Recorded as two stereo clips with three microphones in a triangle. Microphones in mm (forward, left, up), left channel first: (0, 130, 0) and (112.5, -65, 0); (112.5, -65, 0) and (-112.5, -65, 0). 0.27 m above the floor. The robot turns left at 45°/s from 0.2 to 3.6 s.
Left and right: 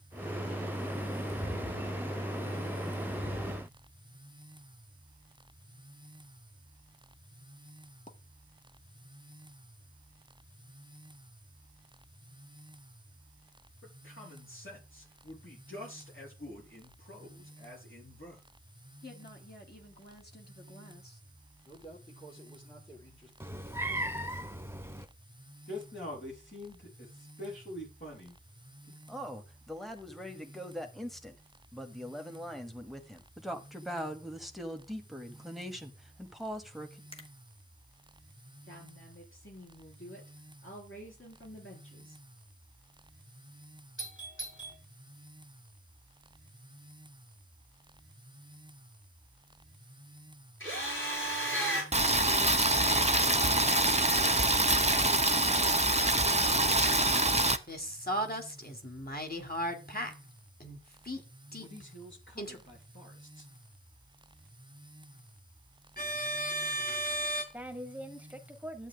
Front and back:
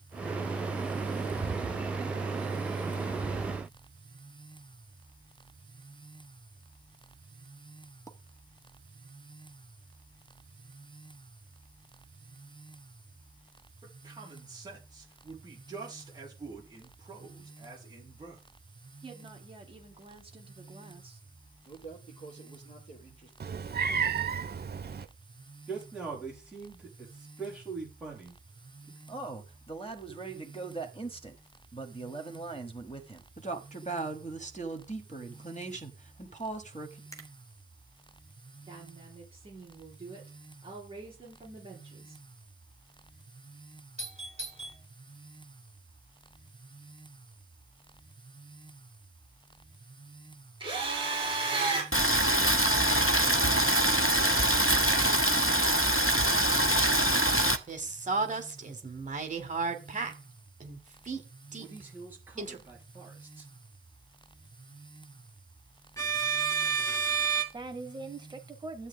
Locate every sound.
1.3 s footsteps: 175° right, 0.8 m; by 3.8 s 55° left, 2.5 m
8.1 s a pop: 75° left, 1.0 m
13.8 s a man speaking: 110° left, 4.5 m
19.0 s a woman speaking: 125° left, 1.9 m
21.6 s a man speaking: 55° left, 6 m
23.4 s a cat meowing: 135° right, 0.5 m
25.7 s a man speaking: 95° left, 5 m
29.1 s a man speaking: 30° left, 1.3 m
33.4 s a woman speaking: 30° left, 1.3 m
37.1 s a finger snap: 70° left, 1.3 m
38.7 s a woman speaking: 115° left, 3.5 m
44.0 s a doorbell: 125° left, 5.5 m
50.6 s a drill: 115° left, 5.5 m
51.9 s boiling: straight ahead, 0.6 m
57.7 s a woman speaking: 140° left, 1.6 m
61.6 s a man speaking: 100° left, 4 m
66.0 s a violin: 75° left, 1.7 m
67.5 s a woman speaking: 135° right, 1.1 m